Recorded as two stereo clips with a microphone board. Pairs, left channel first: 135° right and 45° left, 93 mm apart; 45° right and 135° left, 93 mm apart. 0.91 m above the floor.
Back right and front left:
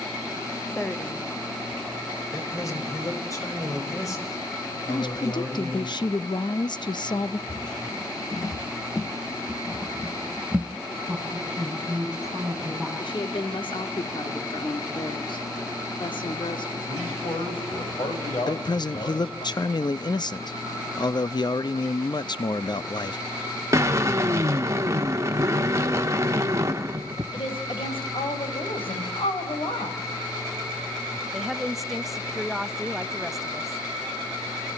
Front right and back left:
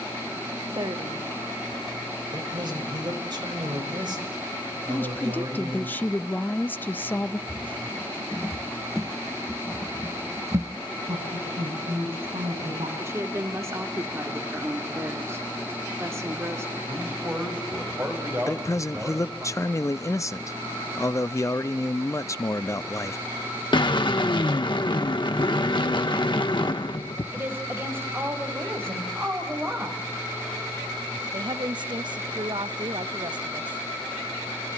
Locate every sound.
0.7 s a woman speaking: 160° left, 1.6 m
2.3 s a man speaking: 170° left, 5 m
4.9 s a woman speaking: 110° right, 0.7 m
7.5 s footsteps: 110° right, 1.5 m; by 10.8 s 110° left, 1.1 m
11.1 s a woman speaking: 125° left, 7 m
13.0 s a woman speaking: 165° right, 1.9 m
16.9 s a man speaking: 155° right, 5.5 m
18.5 s a man speaking: 100° right, 0.7 m
23.7 s a drill: 15° right, 1.3 m
27.3 s a woman speaking: 160° right, 4.5 m
31.3 s a woman speaking: 135° left, 0.8 m